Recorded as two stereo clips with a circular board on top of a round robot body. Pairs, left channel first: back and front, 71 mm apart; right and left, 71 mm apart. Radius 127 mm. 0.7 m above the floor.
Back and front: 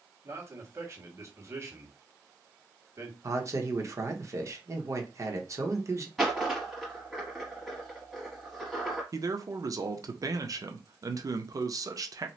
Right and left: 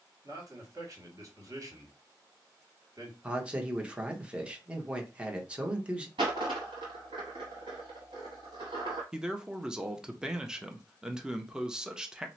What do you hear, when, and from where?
0.2 s a man speaking: 50° left, 1.7 m
3.2 s a man speaking: 20° left, 1.0 m
6.2 s a dropped coin: 90° left, 0.7 m
9.1 s a man speaking: 15° left, 0.6 m